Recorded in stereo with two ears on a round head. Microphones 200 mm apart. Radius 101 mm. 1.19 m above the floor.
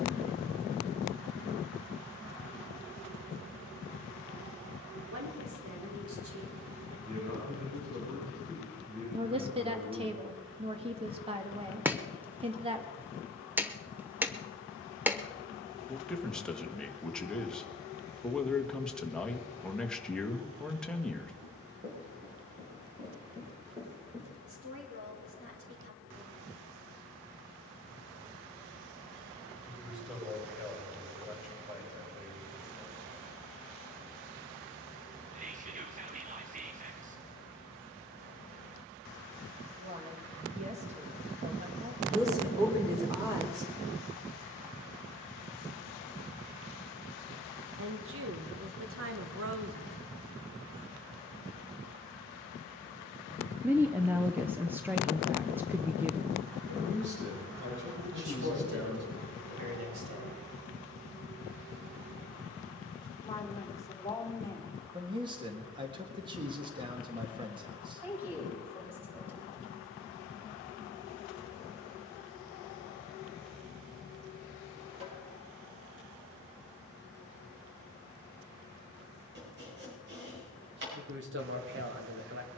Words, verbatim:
Nor lisp it at the table, nor heap its by the way. Into that. What difference does it make which it is? Or whether it comes tonight, or next year, or in ten years? Storyworld was not to become. We still won't be held to the collection plate that we discussed. Please, can you tell me my fee effects? Why, yes, dear. Oh, but how? Wilson opened his eyes. And June is the time of roses. Many analogous and striking facts could be given. I'm used to it. I took the cheese down to the very next day. Mine makes a long man. From Houston, I took the cheeses down to my friend's house. Thank you, said Missus Thirteen. Do we still more piano in the collection?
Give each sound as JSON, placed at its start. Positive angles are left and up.
{"t": 5.1, "sound": "a woman speaking", "side_deg": -70, "distance_m": 4.5}
{"t": 7.0, "sound": "a man speaking", "side_deg": -80, "distance_m": 5.5}
{"t": 9.1, "sound": "a woman speaking", "side_deg": -25, "distance_m": 1.9}
{"t": 11.8, "sound": "chopping", "side_deg": -10, "distance_m": 0.9}
{"t": 15.9, "sound": "a man speaking", "side_deg": 5, "distance_m": 1.6}
{"t": 21.4, "sound": "running footsteps", "side_deg": -35, "distance_m": 7.0}
{"t": 24.4, "sound": "a woman speaking", "side_deg": -50, "distance_m": 3.5}
{"t": 29.6, "sound": "a man speaking", "side_deg": -5, "distance_m": 6.5}
{"t": 35.4, "sound": "whispering", "side_deg": -35, "distance_m": 0.7}
{"t": 39.8, "sound": "a woman speaking", "side_deg": -30, "distance_m": 1.8}
{"t": 42.1, "sound": "a woman speaking", "side_deg": -15, "distance_m": 3.0}
{"t": 47.8, "sound": "a woman speaking", "side_deg": -65, "distance_m": 1.2}
{"t": 53.6, "sound": "a woman speaking", "side_deg": -10, "distance_m": 0.6}
{"t": 56.7, "sound": "a man speaking", "side_deg": -55, "distance_m": 6.0}
{"t": 58.1, "sound": "a man speaking", "side_deg": -80, "distance_m": 7.5}
{"t": 63.2, "sound": "a woman speaking", "side_deg": 15, "distance_m": 2.5}
{"t": 64.9, "sound": "a man speaking", "side_deg": -20, "distance_m": 1.7}
{"t": 68.0, "sound": "a woman speaking", "side_deg": -10, "distance_m": 6.5}
{"t": 75.0, "sound": "tapping", "side_deg": -30, "distance_m": 6.0}
{"t": 79.3, "sound": "chopping", "side_deg": -55, "distance_m": 6.0}
{"t": 81.0, "sound": "a man speaking", "side_deg": -55, "distance_m": 2.0}